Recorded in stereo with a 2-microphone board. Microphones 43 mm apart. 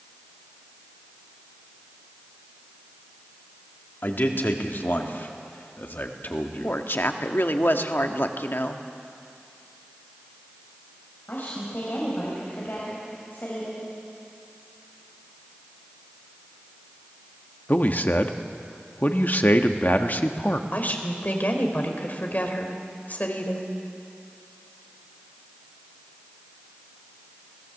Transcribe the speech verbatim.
I did take his life, as I've told you. Poor chap, it really was hard luck, you know. I shouldn't think anybody could forget, said Edith. Billy said, "What do you say to Battersea Park?" I shouldn't think anybody could forget her, said Edith.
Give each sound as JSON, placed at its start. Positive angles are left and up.
{"t": 4.0, "sound": "a man speaking", "side_deg": 55, "distance_m": 2.0}
{"t": 6.6, "sound": "a woman speaking", "side_deg": 60, "distance_m": 1.2}
{"t": 11.3, "sound": "a woman speaking", "side_deg": 55, "distance_m": 4.5}
{"t": 17.7, "sound": "a man speaking", "side_deg": 50, "distance_m": 1.2}
{"t": 20.7, "sound": "a woman speaking", "side_deg": 50, "distance_m": 2.5}